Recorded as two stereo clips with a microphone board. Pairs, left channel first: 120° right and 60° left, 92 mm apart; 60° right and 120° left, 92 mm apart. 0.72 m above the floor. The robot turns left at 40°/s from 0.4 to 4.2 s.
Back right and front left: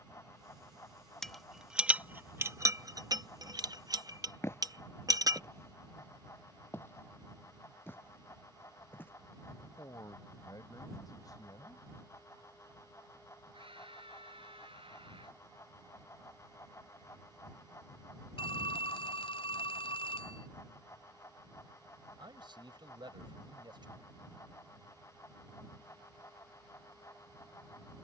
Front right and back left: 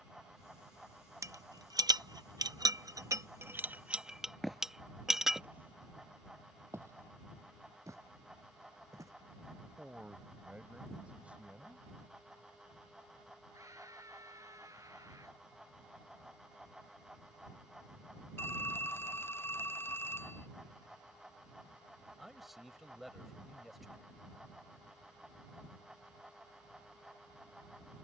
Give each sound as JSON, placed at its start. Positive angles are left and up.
{"t": 1.2, "sound": "a rattle", "azimuth_deg": 155}
{"t": 4.4, "sound": "footsteps", "azimuth_deg": -145}
{"t": 9.6, "sound": "a man speaking", "azimuth_deg": -165}
{"t": 13.5, "sound": "a scream", "azimuth_deg": 65}
{"t": 18.4, "sound": "a phone ringing", "azimuth_deg": -125}
{"t": 22.2, "sound": "a man speaking", "azimuth_deg": 30}